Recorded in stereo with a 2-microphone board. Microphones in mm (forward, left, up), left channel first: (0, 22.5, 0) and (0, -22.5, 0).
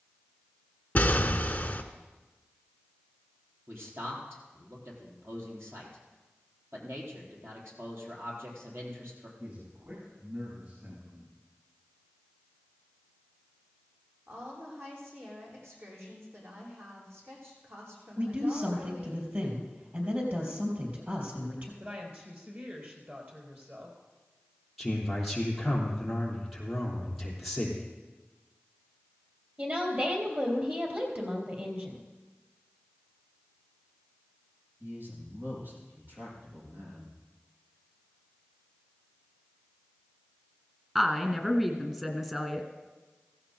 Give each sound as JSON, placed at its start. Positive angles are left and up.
{"t": 0.9, "sound": "an explosion", "side_deg": 40, "distance_m": 0.6}
{"t": 3.7, "sound": "a man speaking", "side_deg": -70, "distance_m": 3.5}
{"t": 9.4, "sound": "a man speaking", "side_deg": -45, "distance_m": 7.0}
{"t": 14.3, "sound": "a woman speaking", "side_deg": -70, "distance_m": 6.0}
{"t": 18.2, "sound": "a man speaking", "side_deg": -40, "distance_m": 4.0}
{"t": 21.8, "sound": "a woman speaking", "side_deg": -50, "distance_m": 3.5}
{"t": 24.8, "sound": "a man speaking", "side_deg": 5, "distance_m": 3.5}
{"t": 29.6, "sound": "a woman speaking", "side_deg": -40, "distance_m": 3.0}
{"t": 34.8, "sound": "a man speaking", "side_deg": -50, "distance_m": 5.5}
{"t": 41.0, "sound": "a woman speaking", "side_deg": -5, "distance_m": 1.6}